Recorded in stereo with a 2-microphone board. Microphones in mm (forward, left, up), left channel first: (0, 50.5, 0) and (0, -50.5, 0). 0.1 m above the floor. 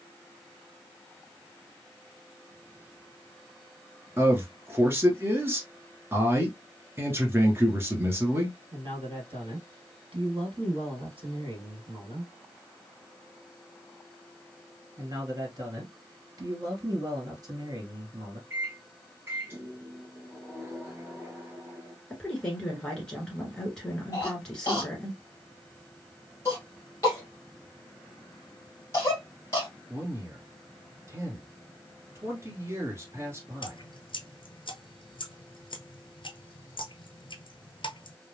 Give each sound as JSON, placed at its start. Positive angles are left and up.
{"t": 4.2, "sound": "a man speaking", "side_deg": -20, "distance_m": 1.1}
{"t": 8.7, "sound": "a man speaking", "side_deg": -55, "distance_m": 2.0}
{"t": 15.0, "sound": "a man speaking", "side_deg": -40, "distance_m": 1.7}
{"t": 18.5, "sound": "a microwave", "side_deg": -20, "distance_m": 1.1}
{"t": 22.1, "sound": "a woman speaking", "side_deg": 10, "distance_m": 1.5}
{"t": 24.1, "sound": "a cough", "side_deg": 25, "distance_m": 1.3}
{"t": 29.9, "sound": "a man speaking", "side_deg": -25, "distance_m": 1.4}
{"t": 33.6, "sound": "dripping", "side_deg": 55, "distance_m": 0.5}